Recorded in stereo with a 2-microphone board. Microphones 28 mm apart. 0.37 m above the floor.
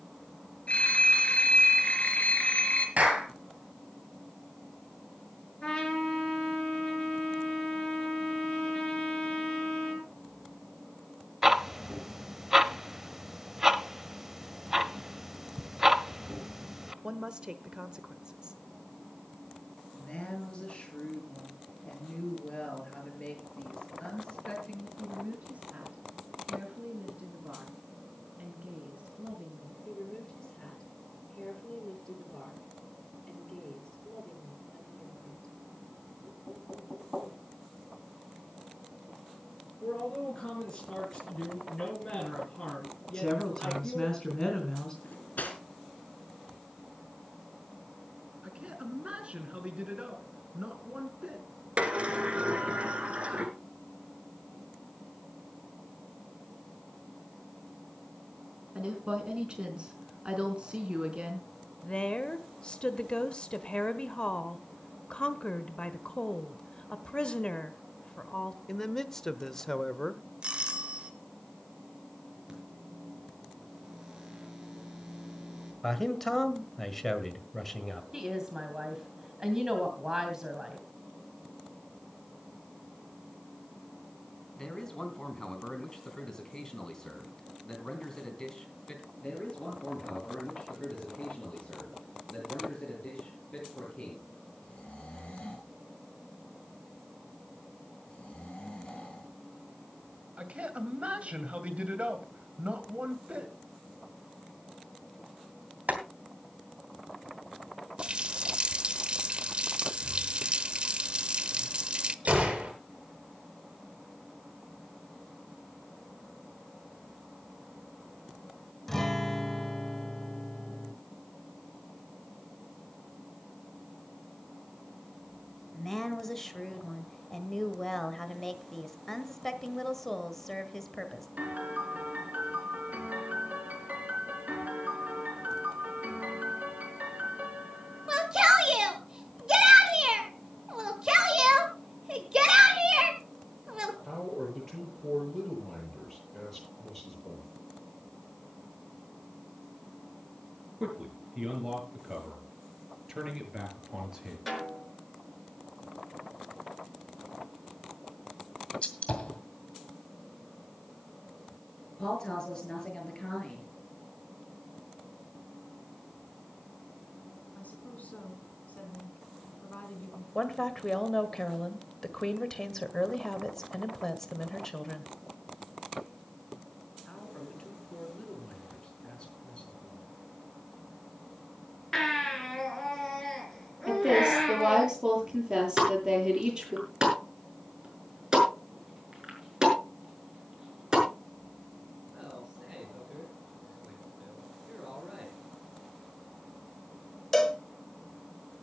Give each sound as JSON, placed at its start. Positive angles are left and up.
{"t": 0.7, "sound": "a phone ringing", "side_deg": 50, "distance_m": 4.0}
{"t": 3.0, "sound": "a clap", "side_deg": -55, "distance_m": 5.5}
{"t": 5.6, "sound": "a trumpet", "side_deg": 30, "distance_m": 5.5}
{"t": 11.4, "sound": "ticking", "side_deg": -15, "distance_m": 0.7}
{"t": 17.0, "sound": "a woman speaking", "side_deg": -30, "distance_m": 0.9}
{"t": 19.9, "sound": "a woman speaking", "side_deg": 35, "distance_m": 6.5}
{"t": 25.0, "sound": "a woman speaking", "side_deg": -50, "distance_m": 5.0}
{"t": 29.9, "sound": "a woman speaking", "side_deg": 30, "distance_m": 8.0}
{"t": 36.2, "sound": "knocking", "side_deg": -10, "distance_m": 3.0}
{"t": 39.8, "sound": "a man speaking", "side_deg": 25, "distance_m": 5.0}
{"t": 43.1, "sound": "a woman speaking", "side_deg": 25, "distance_m": 4.0}
{"t": 45.0, "sound": "cutlery clinking", "side_deg": 75, "distance_m": 3.0}
{"t": 48.4, "sound": "a man speaking", "side_deg": -40, "distance_m": 3.5}
{"t": 51.8, "sound": "a sliding door", "side_deg": -50, "distance_m": 2.0}
{"t": 58.8, "sound": "a woman speaking", "side_deg": -35, "distance_m": 4.5}
{"t": 61.8, "sound": "a woman speaking", "side_deg": 40, "distance_m": 1.2}
{"t": 68.7, "sound": "a man speaking", "side_deg": 20, "distance_m": 0.8}
{"t": 70.4, "sound": "a doorbell", "side_deg": -40, "distance_m": 1.5}
{"t": 72.5, "sound": "a microwave", "side_deg": -25, "distance_m": 5.0}
{"t": 75.8, "sound": "a man speaking", "side_deg": 10, "distance_m": 1.8}
{"t": 78.1, "sound": "a woman speaking", "side_deg": -20, "distance_m": 2.5}
{"t": 84.6, "sound": "a man speaking", "side_deg": 20, "distance_m": 3.5}
{"t": 89.2, "sound": "a man speaking", "side_deg": 30, "distance_m": 6.0}
{"t": 94.6, "sound": "snoring", "side_deg": 50, "distance_m": 6.0}
{"t": 100.4, "sound": "a man speaking", "side_deg": -50, "distance_m": 2.5}
{"t": 105.9, "sound": "boiling", "side_deg": -60, "distance_m": 3.0}
{"t": 108.0, "sound": "a running tap", "side_deg": -35, "distance_m": 0.8}
{"t": 112.2, "sound": "a gunshot", "side_deg": -55, "distance_m": 5.0}
{"t": 118.9, "sound": "a guitar", "side_deg": 15, "distance_m": 1.1}
{"t": 125.7, "sound": "a woman speaking", "side_deg": 15, "distance_m": 1.3}
{"t": 131.4, "sound": "a piano", "side_deg": -75, "distance_m": 4.5}
{"t": 138.1, "sound": "a shout", "side_deg": -25, "distance_m": 1.3}
{"t": 144.0, "sound": "a man speaking", "side_deg": 10, "distance_m": 10.0}
{"t": 150.8, "sound": "a man speaking", "side_deg": -20, "distance_m": 6.0}
{"t": 154.5, "sound": "a snare drum", "side_deg": 5, "distance_m": 6.0}
{"t": 158.8, "sound": "a gunshot", "side_deg": 45, "distance_m": 2.0}
{"t": 162.0, "sound": "a woman speaking", "side_deg": 25, "distance_m": 6.5}
{"t": 167.6, "sound": "a woman speaking", "side_deg": 70, "distance_m": 4.0}
{"t": 170.3, "sound": "a woman speaking", "side_deg": 20, "distance_m": 1.8}
{"t": 177.1, "sound": "a man speaking", "side_deg": 30, "distance_m": 5.5}
{"t": 181.9, "sound": "a baby crying", "side_deg": 15, "distance_m": 4.0}
{"t": 183.9, "sound": "a woman speaking", "side_deg": -25, "distance_m": 9.0}
{"t": 185.8, "sound": "a pop", "side_deg": -25, "distance_m": 6.5}
{"t": 192.1, "sound": "a man speaking", "side_deg": -15, "distance_m": 5.5}
{"t": 197.3, "sound": "a cowbell", "side_deg": 15, "distance_m": 1.5}